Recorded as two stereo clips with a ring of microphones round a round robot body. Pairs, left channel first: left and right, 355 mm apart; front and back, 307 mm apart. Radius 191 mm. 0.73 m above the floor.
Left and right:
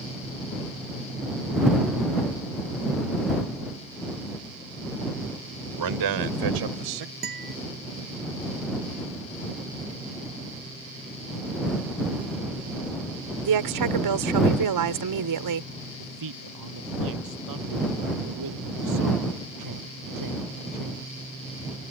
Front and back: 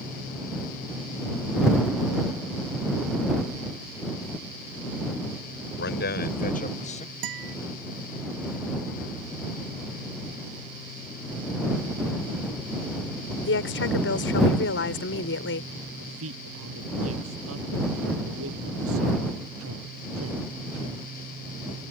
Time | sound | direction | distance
5.8 | a man speaking | 60° right | ?
7.2 | a guitar | 155° right | ?
13.4 | a woman speaking | 55° right | ?
16.0 | a man speaking | 125° right | ?